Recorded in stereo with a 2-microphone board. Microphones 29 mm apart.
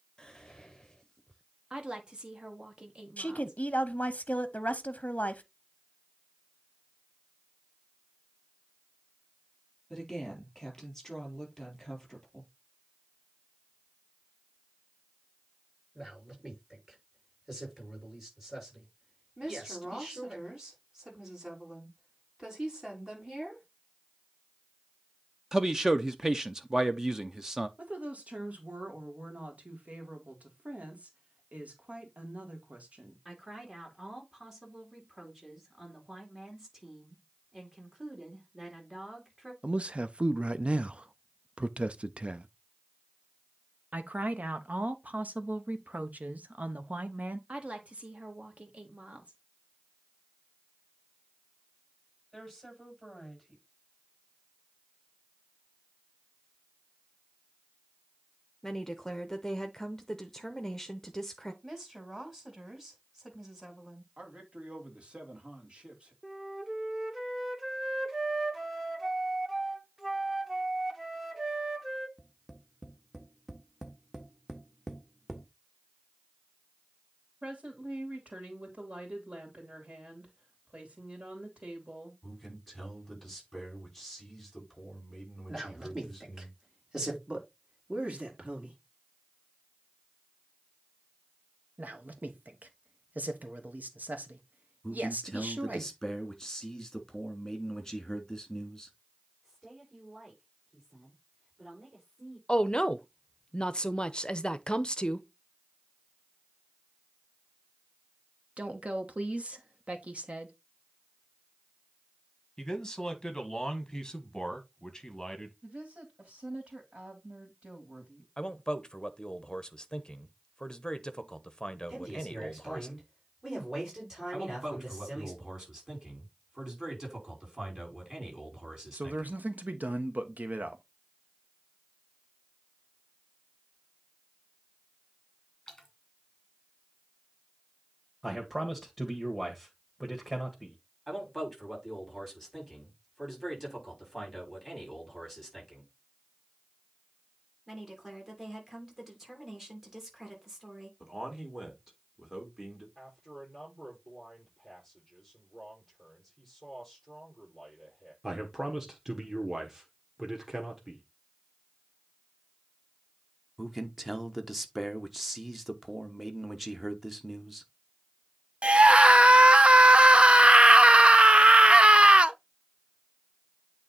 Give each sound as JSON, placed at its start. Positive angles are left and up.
{"t": 0.2, "sound": "whispering", "side_deg": 25, "distance_m": 0.7}
{"t": 1.7, "sound": "a woman speaking", "side_deg": -35, "distance_m": 1.8}
{"t": 3.2, "sound": "a woman speaking", "side_deg": 55, "distance_m": 0.7}
{"t": 9.9, "sound": "a woman speaking", "side_deg": 15, "distance_m": 4.0}
{"t": 15.9, "sound": "a man speaking", "side_deg": -15, "distance_m": 6.5}
{"t": 19.4, "sound": "a woman speaking", "side_deg": -20, "distance_m": 3.5}
{"t": 25.5, "sound": "a man speaking", "side_deg": -15, "distance_m": 0.6}
{"t": 27.8, "sound": "a woman speaking", "side_deg": -60, "distance_m": 2.0}
{"t": 33.2, "sound": "a woman speaking", "side_deg": -15, "distance_m": 3.0}
{"t": 39.6, "sound": "a man speaking", "side_deg": -45, "distance_m": 0.5}
{"t": 43.9, "sound": "a woman speaking", "side_deg": -75, "distance_m": 1.0}
{"t": 47.5, "sound": "a woman speaking", "side_deg": -45, "distance_m": 1.7}
{"t": 52.3, "sound": "a woman speaking", "side_deg": -5, "distance_m": 6.5}
{"t": 58.6, "sound": "a woman speaking", "side_deg": 15, "distance_m": 0.8}
{"t": 61.6, "sound": "a woman speaking", "side_deg": -15, "distance_m": 2.0}
{"t": 64.2, "sound": "a man speaking", "side_deg": -40, "distance_m": 2.5}
{"t": 66.2, "sound": "a flute", "side_deg": -10, "distance_m": 1.0}
{"t": 72.2, "sound": "tapping", "side_deg": -5, "distance_m": 1.4}
{"t": 77.4, "sound": "a woman speaking", "side_deg": -50, "distance_m": 2.5}
{"t": 82.2, "sound": "a man speaking", "side_deg": 0, "distance_m": 6.0}
{"t": 85.5, "sound": "a man speaking", "side_deg": -20, "distance_m": 3.5}
{"t": 87.3, "sound": "a man speaking", "side_deg": -45, "distance_m": 2.0}
{"t": 91.8, "sound": "a man speaking", "side_deg": -75, "distance_m": 1.4}
{"t": 94.8, "sound": "a man speaking", "side_deg": 15, "distance_m": 3.0}
{"t": 99.4, "sound": "a woman speaking", "side_deg": -15, "distance_m": 4.5}
{"t": 102.5, "sound": "a woman speaking", "side_deg": 35, "distance_m": 0.6}
{"t": 108.6, "sound": "a woman speaking", "side_deg": -50, "distance_m": 1.2}
{"t": 112.6, "sound": "a man speaking", "side_deg": 15, "distance_m": 1.8}
{"t": 115.6, "sound": "a woman speaking", "side_deg": -45, "distance_m": 2.5}
{"t": 118.4, "sound": "a man speaking", "side_deg": 25, "distance_m": 0.9}
{"t": 121.9, "sound": "a man speaking", "side_deg": -20, "distance_m": 4.5}
{"t": 124.3, "sound": "a man speaking", "side_deg": -20, "distance_m": 5.0}
{"t": 128.9, "sound": "a man speaking", "side_deg": -75, "distance_m": 1.1}
{"t": 135.7, "sound": "a splash", "side_deg": 15, "distance_m": 2.0}
{"t": 138.2, "sound": "a man speaking", "side_deg": 0, "distance_m": 1.5}
{"t": 141.1, "sound": "a man speaking", "side_deg": 0, "distance_m": 6.0}
{"t": 147.7, "sound": "a woman speaking", "side_deg": -15, "distance_m": 3.0}
{"t": 151.0, "sound": "a man speaking", "side_deg": -15, "distance_m": 3.5}
{"t": 152.9, "sound": "a man speaking", "side_deg": 10, "distance_m": 6.0}
{"t": 158.2, "sound": "a man speaking", "side_deg": -10, "distance_m": 1.2}
{"t": 163.6, "sound": "a man speaking", "side_deg": -5, "distance_m": 1.1}
{"t": 168.6, "sound": "a scream", "side_deg": -40, "distance_m": 0.6}